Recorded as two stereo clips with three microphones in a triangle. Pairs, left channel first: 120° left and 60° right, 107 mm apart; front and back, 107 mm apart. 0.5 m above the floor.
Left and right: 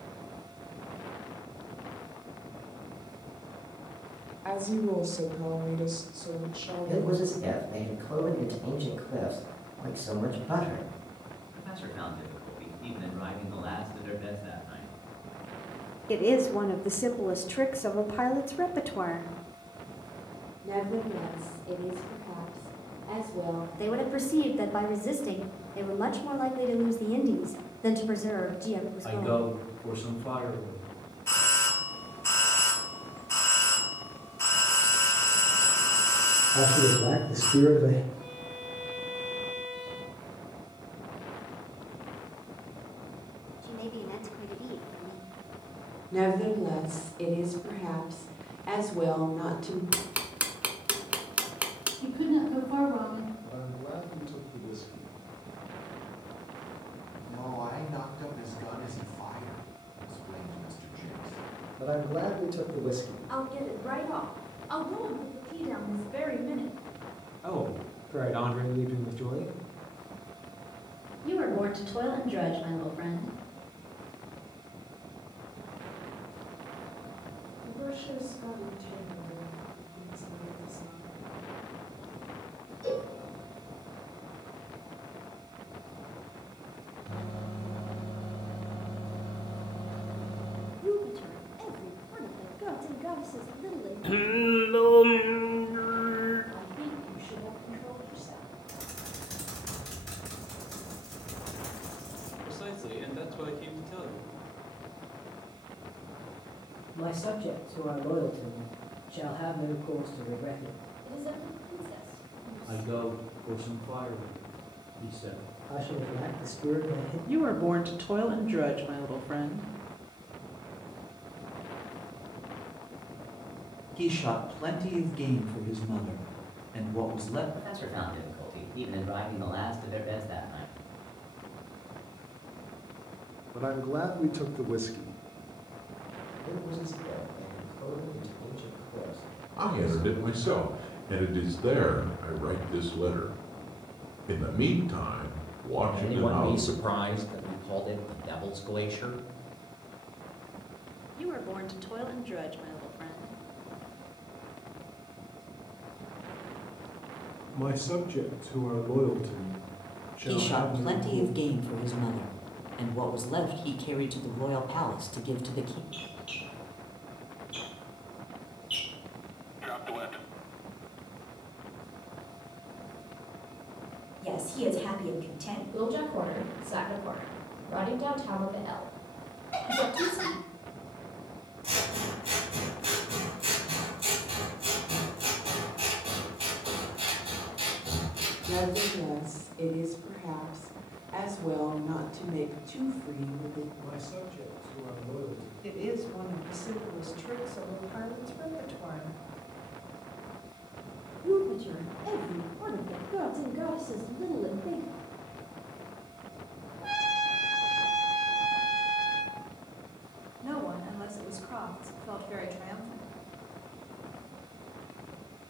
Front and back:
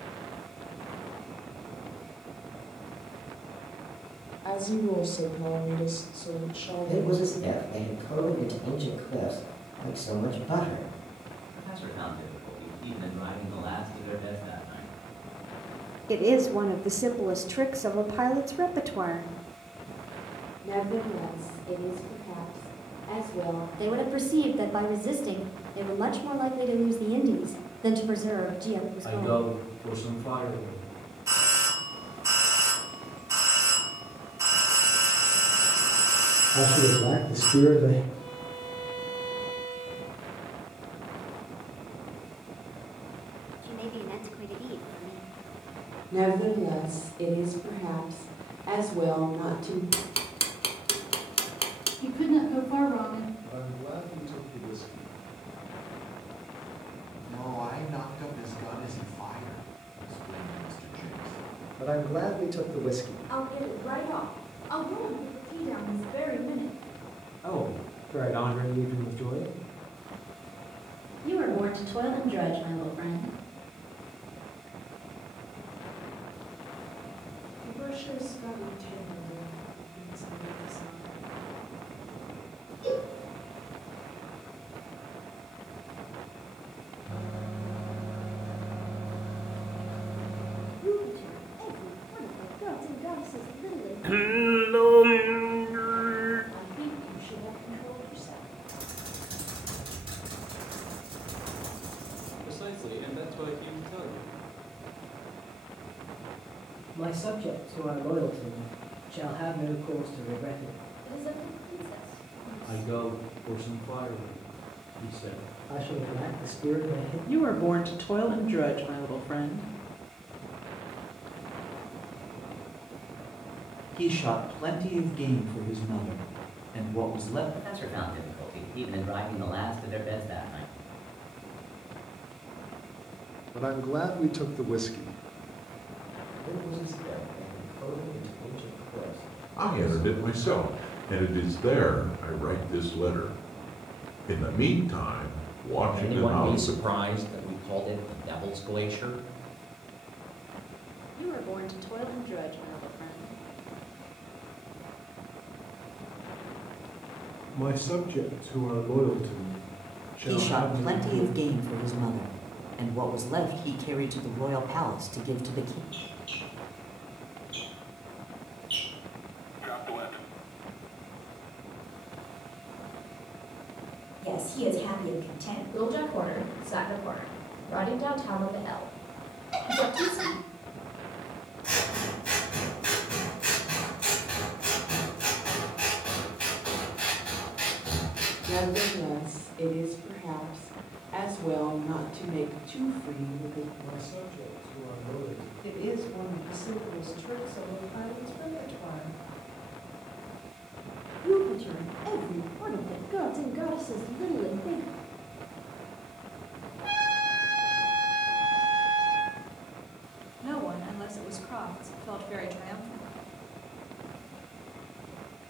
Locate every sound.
4.5 s a woman speaking: 15° left, 0.9 m; by 7.2 s 30° right, 1.9 m
6.9 s a man speaking: 10° left, 3.5 m
11.5 s a man speaking: 140° right, 4.5 m
16.1 s a woman speaking: 165° left, 0.7 m
20.6 s a woman speaking: 40° right, 1.1 m
23.7 s a woman speaking: 170° left, 1.2 m
29.0 s a man speaking: 50° left, 3 m
31.3 s a doorbell: 155° left, 1.2 m
36.5 s a man speaking: 5° right, 2 m
38.1 s a violin: 25° left, 2.5 m
43.6 s a woman speaking: 130° left, 0.8 m
46.1 s a woman speaking: 155° right, 1.4 m
49.9 s ticking: 20° left, 0.9 m
52.0 s a woman speaking: 30° right, 3 m
53.4 s a man speaking: 150° left, 2.5 m
57.2 s a man speaking: 80° left, 3.5 m
61.8 s a man speaking: 90° right, 2.0 m
63.3 s a woman speaking: 40° left, 1.4 m
67.4 s a man speaking: 10° left, 1.4 m
71.2 s a woman speaking: 130° right, 1.6 m
77.7 s a woman speaking: 90° right, 4 m
82.8 s a cowbell: straight ahead, 3 m
87.1 s a microwave: 110° left, 1.8 m
90.8 s a woman speaking: 30° left, 0.8 m
94.0 s singing: 115° left, 0.5 m
96.5 s a woman speaking: 55° left, 1.9 m
98.7 s typing on a keyboard: 150° right, 3.5 m
102.4 s a man speaking: 160° right, 1.4 m
106.9 s a man speaking: 95° left, 1.8 m
111.0 s a woman speaking: 35° right, 2.5 m
112.7 s a man speaking: 30° right, 1.3 m
115.7 s a man speaking: 110° right, 1.9 m
117.3 s a woman speaking: 25° right, 0.8 m
124.0 s a man speaking: 55° left, 1.1 m
127.5 s a man speaking: 110° right, 2 m
133.5 s a man speaking: 75° right, 0.8 m
136.4 s a man speaking: 110° left, 2.5 m
139.6 s a man speaking: 45° right, 1.0 m
145.9 s a man speaking: 155° left, 1.4 m
151.2 s a woman speaking: 35° left, 1.1 m
157.5 s a man speaking: 60° left, 1.4 m
160.3 s a man speaking: 130° left, 1.1 m
165.9 s a squeak: 140° right, 3 m
169.6 s a man speaking: 35° left, 0.9 m
174.2 s a woman speaking: 25° left, 3 m
175.7 s a woman speaking: 40° right, 2.5 m
179.5 s laughter: 110° left, 1.2 m
181.6 s scissors: 80° right, 2.5 m
188.4 s a woman speaking: 105° right, 1.9 m
193.8 s a man speaking: 30° left, 3 m
195.6 s a woman speaking: 35° left, 2.5 m
201.2 s a woman speaking: 85° right, 1.0 m
206.8 s a trumpet: 145° right, 2.0 m
210.4 s a woman speaking: 85° right, 1.4 m